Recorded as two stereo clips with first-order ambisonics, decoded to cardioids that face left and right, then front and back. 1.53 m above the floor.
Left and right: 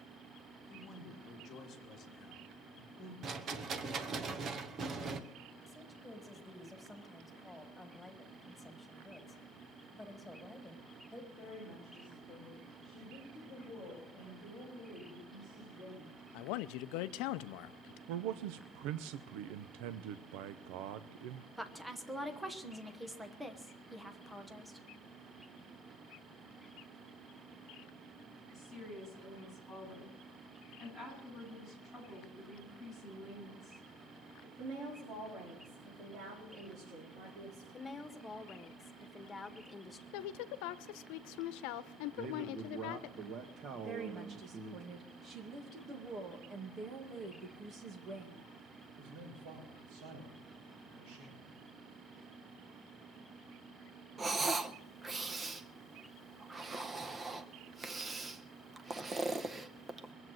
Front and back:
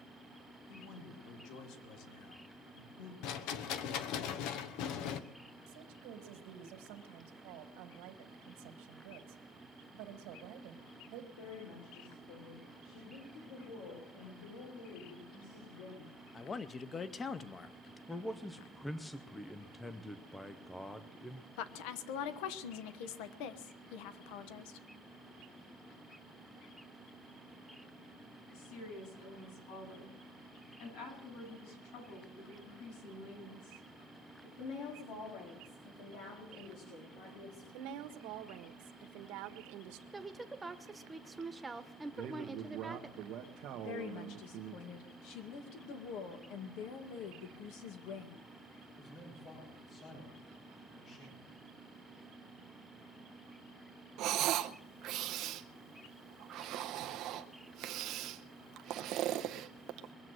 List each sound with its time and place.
0.7 s a man speaking: 30° left, 2.5 m
3.2 s a rattle: 30° right, 1.0 m
5.7 s a woman speaking: straight behind, 2 m
11.4 s a woman speaking: 5° left, 5 m
16.3 s a man speaking: 70° left, 0.6 m
18.1 s a man speaking: 85° right, 0.6 m
21.6 s a woman speaking: 5° right, 1.1 m
28.5 s a woman speaking: 5° right, 9.5 m
34.6 s a woman speaking: 30° right, 4.5 m
37.7 s a woman speaking: 170° left, 1.4 m
40.1 s a woman speaking: 100° left, 0.9 m
42.2 s a man speaking: 140° right, 1.2 m
43.9 s a woman speaking: 30° right, 2.5 m
49.0 s a man speaking: 60° right, 4.5 m
54.2 s breathing: 155° right, 0.7 m